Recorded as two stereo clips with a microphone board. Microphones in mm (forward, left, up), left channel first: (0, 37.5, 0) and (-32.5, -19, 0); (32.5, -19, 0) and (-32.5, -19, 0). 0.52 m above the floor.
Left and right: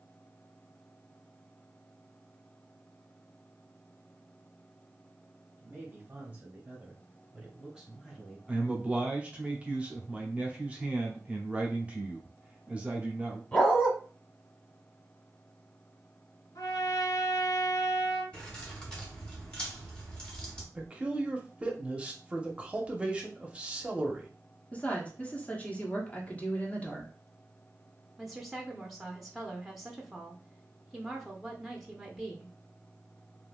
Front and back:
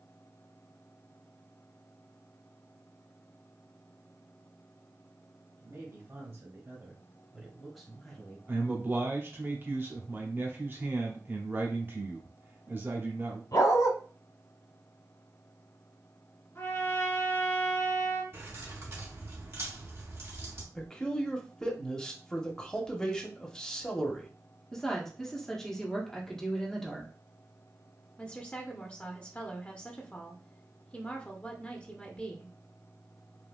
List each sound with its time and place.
5.6 s a man speaking: 175° right, 1.8 m; by 8.4 s 40° right, 1.2 m
8.5 s a man speaking: 170° right, 0.8 m
13.5 s a dog barking: 15° right, 1.2 m
16.6 s a trumpet: 50° left, 1.1 m
18.3 s keys jangling: 135° left, 2 m
20.8 s a man speaking: 65° right, 0.7 m
24.7 s a woman speaking: 70° left, 0.9 m
28.2 s a woman speaking: 35° right, 0.7 m